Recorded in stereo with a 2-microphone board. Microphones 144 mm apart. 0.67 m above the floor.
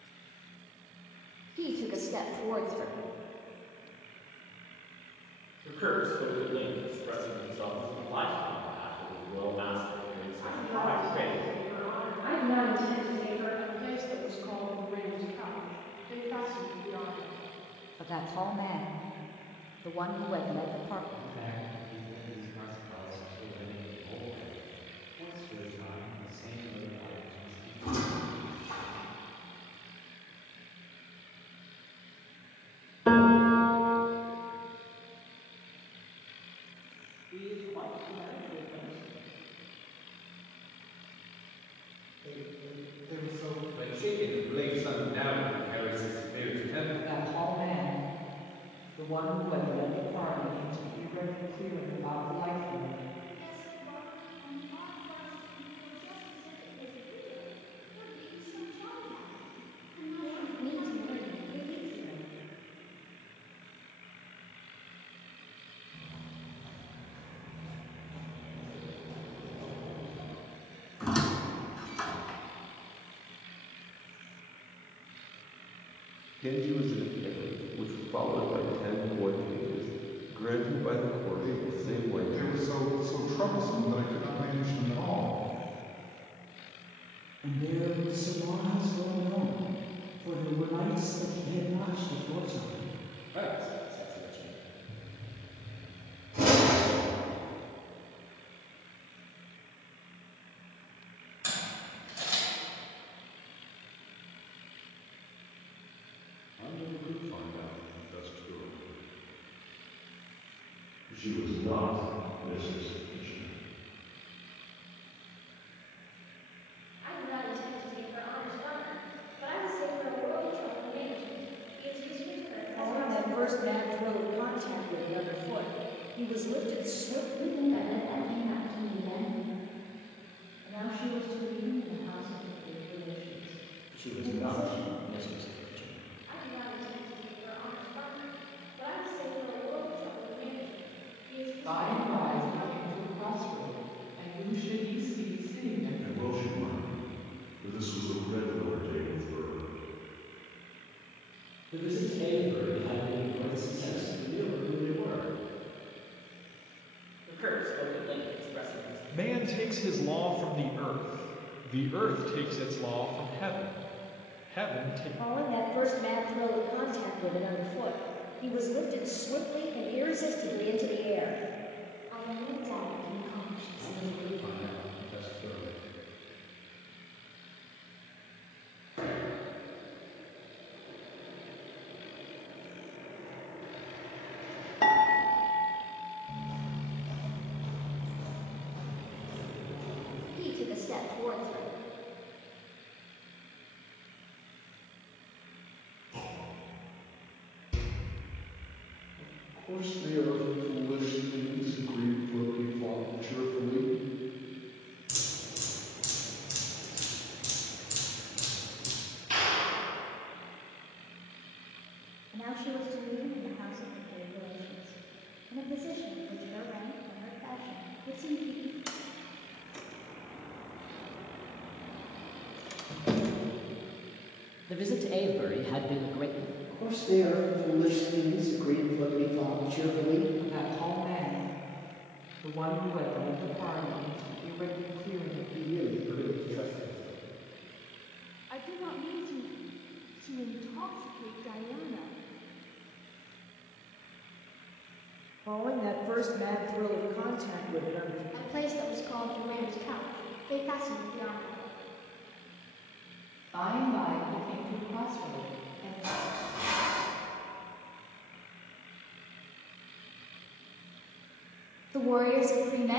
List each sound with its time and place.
1.6 s a woman speaking: 20° right (ahead or behind), 0.7 m
5.7 s a man speaking: 50° right (ahead or behind), 2.0 m
10.4 s a woman speaking: 55° right (ahead or behind), 2.5 m
12.2 s a woman speaking: 60° right (ahead or behind), 1.8 m
13.6 s a woman speaking: 5° right (ahead or behind), 2 m
18.0 s a woman speaking: 25° left (ahead or behind), 0.5 m
21.1 s a man speaking: 55° right (ahead or behind), 2 m
27.8 s a squeak: 75° left (ahead or behind), 2.5 m
33.1 s a piano: 5° left (ahead or behind), 0.9 m
37.3 s a man speaking: 5° left (ahead or behind), 1.0 m
42.2 s a man speaking: 40° right (ahead or behind), 1.9 m
43.8 s a man speaking: 20° right (ahead or behind), 1.9 m
46.9 s a woman speaking: 70° left (ahead or behind), 1.6 m
53.4 s a woman speaking: 65° left (ahead or behind), 2.5 m
60.2 s a woman speaking: 35° left (ahead or behind), 1.1 m
65.9 s footsteps: 15° left (ahead or behind), 2 m; by 70.4 s 40° right (ahead or behind), 0.9 m
71.0 s a squeak: 5° left (ahead or behind), 0.6 m
76.4 s a man speaking: 5° left (ahead or behind), 0.9 m
81.4 s a man speaking: 25° left (ahead or behind), 1.4 m
87.4 s a woman speaking: 35° right (ahead or behind), 0.8 m
93.3 s a man speaking: 45° right (ahead or behind), 0.8 m
94.9 s a pop: 75° right (ahead or behind), 1.7 m
101.4 s a camera shutter: 20° right (ahead or behind), 2.5 m
106.6 s a man speaking: 45° left (ahead or behind), 0.9 m
111.1 s a man speaking: 55° right (ahead or behind), 2 m
117.0 s a woman speaking: 55° right (ahead or behind), 2 m
122.8 s a woman speaking: 40° right (ahead or behind), 0.9 m
127.4 s a woman speaking: 45° left (ahead or behind), 1.5 m
130.7 s a woman speaking: 35° right (ahead or behind), 1.9 m
133.9 s a man speaking: 40° left (ahead or behind), 1.0 m
136.3 s a woman speaking: 55° right (ahead or behind), 2 m
141.7 s a woman speaking: 40° right (ahead or behind), 2.5 m
146.0 s a man speaking: 45° right (ahead or behind), 1.8 m
151.7 s a man speaking: 60° right (ahead or behind), 1.8 m
153.8 s a man speaking: 45° right (ahead or behind), 1.8 m
157.3 s a man speaking: 40° right (ahead or behind), 1.7 m
159.1 s a man speaking: 5° left (ahead or behind), 0.7 m
165.2 s a woman speaking: 45° left (ahead or behind), 0.8 m
172.1 s a woman speaking: 75° right (ahead or behind), 2.5 m
173.8 s a man speaking: 45° left (ahead or behind), 2.5 m
179.0 s a dropped coin: 60° right (ahead or behind), 1.9 m
184.8 s dishes clattering: 55° left (ahead or behind), 0.9 m
186.3 s footsteps: 65° left (ahead or behind), 1.5 m; by 190.3 s 20° left (ahead or behind), 2 m
190.4 s a woman speaking: 15° right (ahead or behind), 0.9 m
196.1 s a clunk: 65° right (ahead or behind), 1.8 m
197.7 s a door slam: 45° left (ahead or behind), 1.1 m
199.2 s a man speaking: 15° left (ahead or behind), 2 m
205.1 s dripping: 70° right (ahead or behind), 1.5 m
209.3 s a clap: 65° right (ahead or behind), 1.4 m
212.3 s a woman speaking: 20° right (ahead or behind), 0.8 m
218.9 s a sliding door: centre (ahead or behind), 0.6 m
224.7 s a man speaking: 5° left (ahead or behind), 0.5 m
226.4 s a man speaking: 55° left (ahead or behind), 1.5 m
230.4 s a woman speaking: 5° right (ahead or behind), 1.7 m
235.5 s a man speaking: 10° left (ahead or behind), 0.9 m
238.5 s a woman speaking: 5° left (ahead or behind), 0.6 m
245.5 s a woman speaking: 25° right (ahead or behind), 0.5 m
248.3 s a woman speaking: 20° left (ahead or behind), 0.9 m
253.5 s a woman speaking: 5° left (ahead or behind), 1.9 m
256.0 s dishes clattering: 15° right (ahead or behind), 1.1 m
261.9 s a woman speaking: 25° right (ahead or behind), 0.8 m